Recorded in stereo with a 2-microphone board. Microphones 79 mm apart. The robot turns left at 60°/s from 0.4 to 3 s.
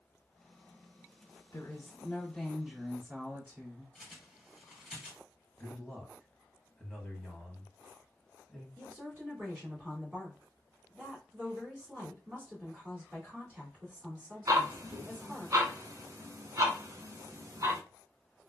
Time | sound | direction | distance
1.5 | a woman speaking | 60° left | 1.9 m
4.0 | a bird | 5° right (ahead or behind) | 1.7 m
5.6 | a man speaking | centre (ahead or behind) | 1.2 m
8.8 | a woman speaking | 20° right (ahead or behind) | 2 m
14.5 | ticking | 45° right (ahead or behind) | 0.7 m